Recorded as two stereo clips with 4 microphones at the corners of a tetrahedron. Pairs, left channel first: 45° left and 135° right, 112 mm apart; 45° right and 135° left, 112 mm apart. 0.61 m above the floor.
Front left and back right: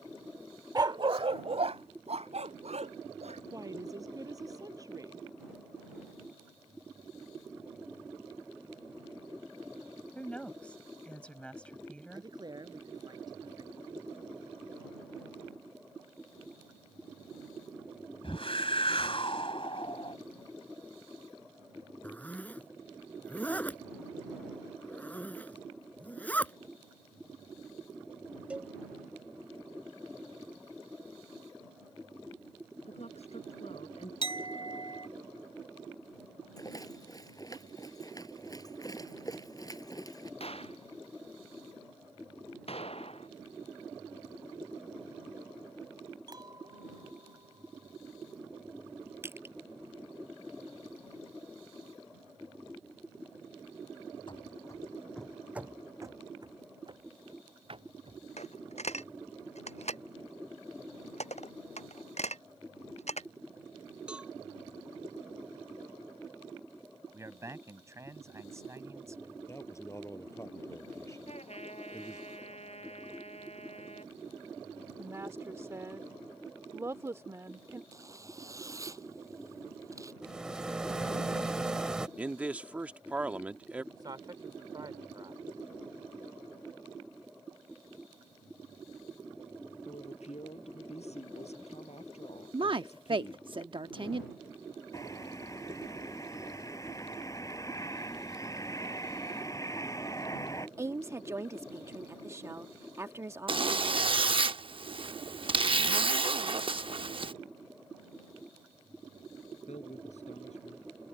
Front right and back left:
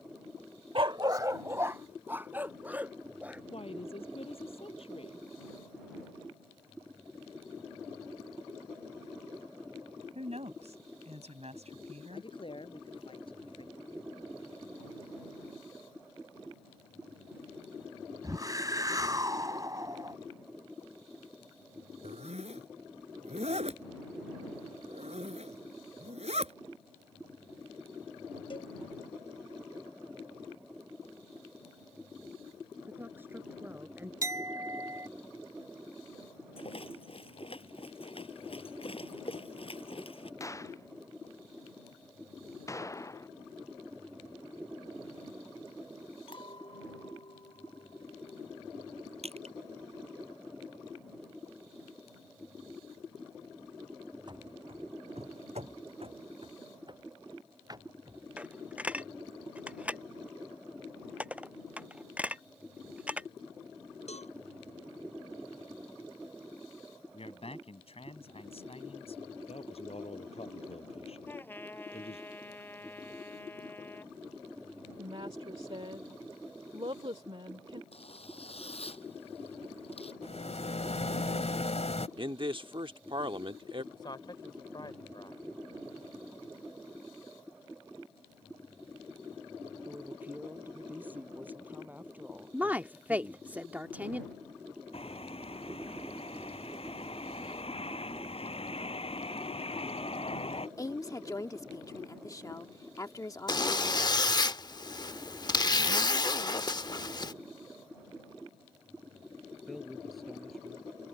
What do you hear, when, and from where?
0.8 s a dog barking: 170° left; by 3.4 s 145° right
3.5 s a woman speaking: 75° right
10.2 s a woman speaking: 125° left
12.1 s a man speaking: 85° right
18.2 s a whoosh: 80° left
22.0 s a zipper: 120° left
28.5 s a cowbell: 60° right
32.9 s a woman speaking: 65° left
34.2 s a clink: 80° left
36.6 s a rattle: 10° right
40.4 s a gunshot: 15° left
46.3 s a clink: 85° right
49.2 s crushing: 155° left
54.3 s running footsteps: 85° left; by 58.3 s 170° right
58.4 s a dropped coin: 55° left
64.1 s a cowbell: 55° right
67.1 s a man speaking: 70° right
69.4 s a man speaking: 20° right
71.3 s a trumpet: 25° left
75.0 s a woman speaking: 165° left
77.9 s a zipper: 75° right
80.2 s a rattle: 50° right
82.2 s a man speaking: 150° left
83.9 s a man speaking: 85° right
89.8 s a woman speaking: 60° left
92.5 s a woman speaking: 155° right
94.9 s a bird: 15° right
100.8 s a woman speaking: 80° right
103.5 s a zipper: 95° right
109.7 s a man speaking: 45° left